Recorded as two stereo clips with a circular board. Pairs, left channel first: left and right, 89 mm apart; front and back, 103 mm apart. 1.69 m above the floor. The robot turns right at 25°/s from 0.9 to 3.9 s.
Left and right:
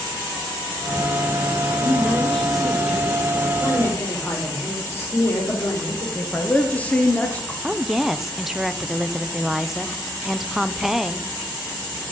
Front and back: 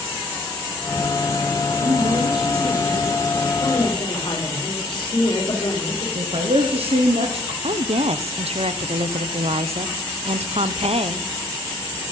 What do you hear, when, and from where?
1.8 s a woman speaking: 160° left, 1.9 m; by 3.1 s 165° right, 1.9 m
3.6 s a woman speaking: 30° left, 4 m; by 6.0 s 35° left, 4 m
6.2 s a woman speaking: 165° left, 1.3 m
7.6 s a woman speaking: 175° right, 0.7 m